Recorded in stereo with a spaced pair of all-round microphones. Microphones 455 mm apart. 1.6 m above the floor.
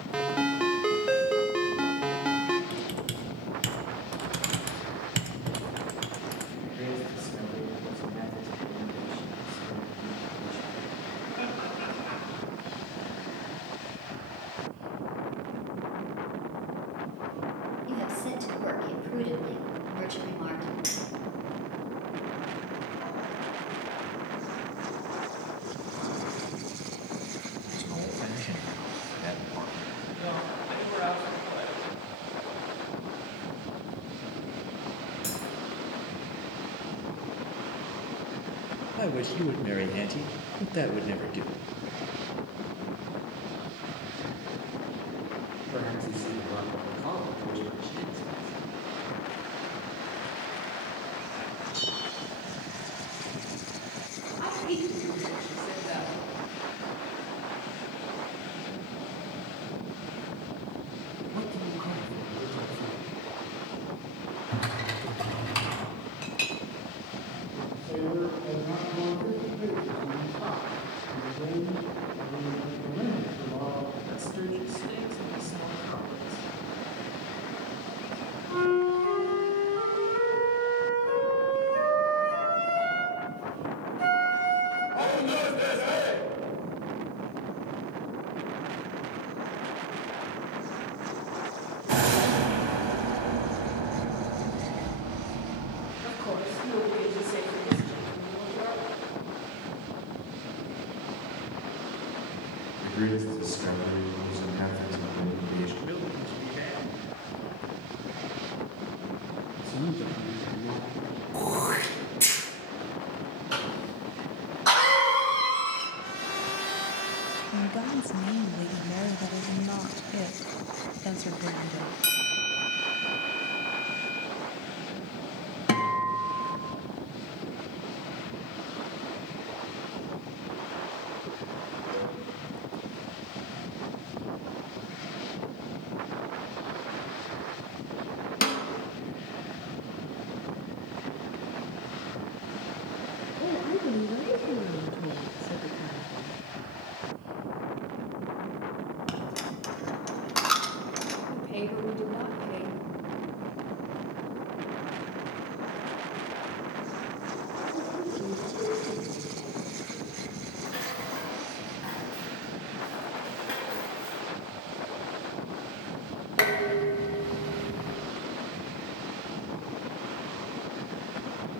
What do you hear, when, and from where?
0.1 s a ringtone: centre (ahead or behind), 0.5 m
2.7 s typing on a keyboard: 75° right (ahead or behind), 0.8 m
6.7 s a man speaking: centre (ahead or behind), 4 m
11.4 s laughter: 35° right (ahead or behind), 5 m
17.9 s a woman speaking: 15° right (ahead or behind), 2.5 m
20.8 s a clink: 10° right (ahead or behind), 4.5 m
26.0 s an explosion: 40° right (ahead or behind), 3.5 m
27.6 s a man speaking: 60° right (ahead or behind), 1.1 m
30.1 s a man speaking: 70° left (ahead or behind), 1.4 m
35.2 s breaking glass: 15° right (ahead or behind), 2.5 m
39.0 s a man speaking: 20° left (ahead or behind), 0.9 m
45.7 s a man speaking: 10° right (ahead or behind), 2 m
51.7 s a bell: 35° left (ahead or behind), 2 m
54.4 s a woman speaking: 20° left (ahead or behind), 3.5 m
61.3 s a man speaking: 45° right (ahead or behind), 2.0 m
64.5 s typing on a keyboard: 60° left (ahead or behind), 3 m
66.2 s a clink: 60° left (ahead or behind), 1.2 m
67.5 s a man speaking: 5° right (ahead or behind), 3 m
74.1 s a woman speaking: 35° right (ahead or behind), 1.6 m
78.5 s a flute: 50° right (ahead or behind), 4 m
84.9 s a shout: 70° left (ahead or behind), 1.1 m
91.9 s a whoosh: 70° right (ahead or behind), 0.7 m
96.0 s a woman speaking: 10° left (ahead or behind), 4 m
97.7 s an explosion: 55° right (ahead or behind), 0.5 m
102.8 s a man speaking: 55° left (ahead or behind), 2 m
105.8 s a man speaking: 25° right (ahead or behind), 1.6 m
109.6 s a man speaking: 25° left (ahead or behind), 0.9 m
111.3 s throat clearing: 5° left (ahead or behind), 1.3 m
113.5 s a cough: 30° right (ahead or behind), 3 m
116.0 s a trumpet: 85° right, 1.6 m
117.5 s a woman speaking: 80° left, 0.5 m
122.0 s a bell: 40° left (ahead or behind), 1.9 m
125.7 s a guitar: 45° left (ahead or behind), 0.8 m
131.9 s a cowbell: 30° right (ahead or behind), 0.7 m
138.4 s a snare drum: 20° left (ahead or behind), 1.4 m
143.4 s a woman speaking: 35° left (ahead or behind), 0.6 m
149.1 s a dropped coin: centre (ahead or behind), 0.9 m
151.3 s a woman speaking: 15° left (ahead or behind), 1.3 m
157.6 s a woman speaking: 5° left (ahead or behind), 4 m
160.7 s a rattle: 30° right (ahead or behind), 4 m
166.4 s dishes clattering: 30° left (ahead or behind), 1.6 m